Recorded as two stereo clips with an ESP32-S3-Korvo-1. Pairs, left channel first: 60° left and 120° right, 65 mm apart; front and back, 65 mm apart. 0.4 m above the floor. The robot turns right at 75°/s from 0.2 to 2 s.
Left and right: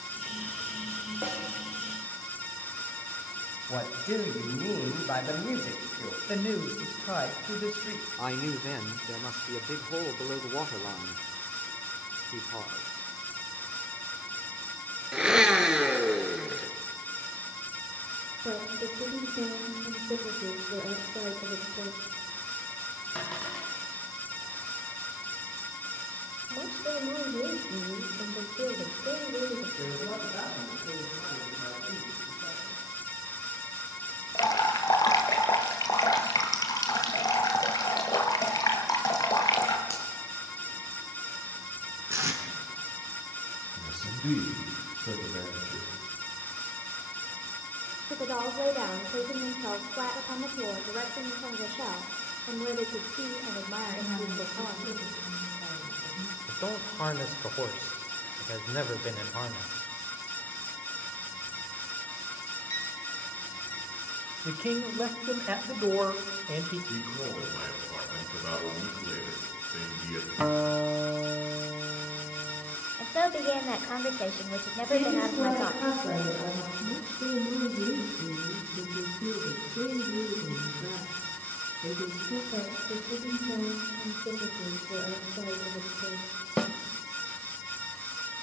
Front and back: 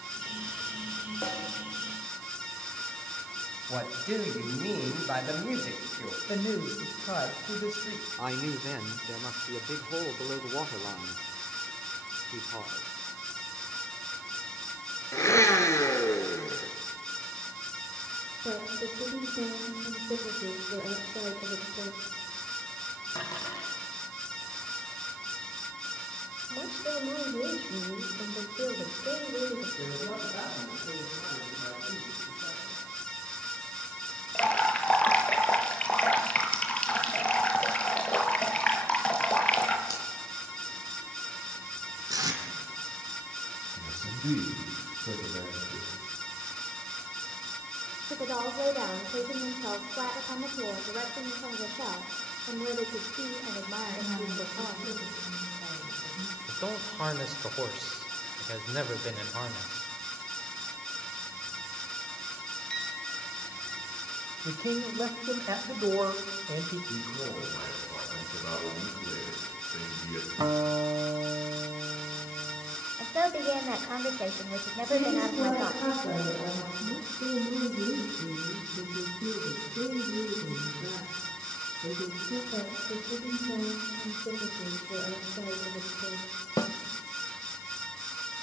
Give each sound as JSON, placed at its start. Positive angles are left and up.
{"t": 1.2, "sound": "a snare drum", "azimuth_deg": -60, "distance_m": 7.0}
{"t": 3.7, "sound": "a man speaking", "azimuth_deg": 100, "distance_m": 1.8}
{"t": 6.3, "sound": "a woman speaking", "azimuth_deg": -10, "distance_m": 1.6}
{"t": 8.2, "sound": "a man speaking", "azimuth_deg": 125, "distance_m": 0.8}
{"t": 15.1, "sound": "a blender", "azimuth_deg": -40, "distance_m": 1.9}
{"t": 18.4, "sound": "a woman speaking", "azimuth_deg": -145, "distance_m": 1.6}
{"t": 23.1, "sound": "a dropped coin", "azimuth_deg": -15, "distance_m": 6.0}
{"t": 26.5, "sound": "a woman speaking", "azimuth_deg": -115, "distance_m": 1.8}
{"t": 29.8, "sound": "a man speaking", "azimuth_deg": 5, "distance_m": 7.0}
{"t": 34.4, "sound": "dripping", "azimuth_deg": 70, "distance_m": 2.0}
{"t": 39.9, "sound": "a finger snap", "azimuth_deg": 20, "distance_m": 4.0}
{"t": 42.1, "sound": "tape being pulled", "azimuth_deg": -165, "distance_m": 3.0}
{"t": 43.8, "sound": "a man speaking", "azimuth_deg": 150, "distance_m": 3.0}
{"t": 48.1, "sound": "a woman speaking", "azimuth_deg": -165, "distance_m": 1.2}
{"t": 53.9, "sound": "a woman speaking", "azimuth_deg": 105, "distance_m": 3.5}
{"t": 56.5, "sound": "a man speaking", "azimuth_deg": 100, "distance_m": 1.2}
{"t": 62.7, "sound": "a clink", "azimuth_deg": 75, "distance_m": 5.0}
{"t": 64.5, "sound": "a man speaking", "azimuth_deg": 180, "distance_m": 1.3}
{"t": 66.9, "sound": "a man speaking", "azimuth_deg": -25, "distance_m": 5.0}
{"t": 70.4, "sound": "a guitar", "azimuth_deg": 170, "distance_m": 0.9}
{"t": 73.0, "sound": "a woman speaking", "azimuth_deg": 125, "distance_m": 1.4}
{"t": 74.8, "sound": "a woman speaking", "azimuth_deg": -5, "distance_m": 7.5}
{"t": 76.8, "sound": "a woman speaking", "azimuth_deg": 160, "distance_m": 4.0}
{"t": 82.5, "sound": "a woman speaking", "azimuth_deg": 20, "distance_m": 2.0}
{"t": 86.6, "sound": "a snare drum", "azimuth_deg": -20, "distance_m": 0.7}